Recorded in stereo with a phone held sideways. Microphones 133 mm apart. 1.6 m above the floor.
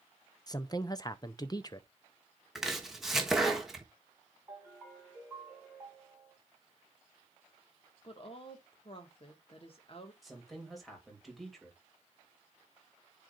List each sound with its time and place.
0.5 s a woman speaking: 30° left (ahead or behind), 0.5 m
2.5 s chopping: centre (ahead or behind), 1.0 m
4.5 s a ringtone: 20° right (ahead or behind), 7 m
8.0 s a woman speaking: 45° left (ahead or behind), 1.6 m
10.2 s a woman speaking: centre (ahead or behind), 2.5 m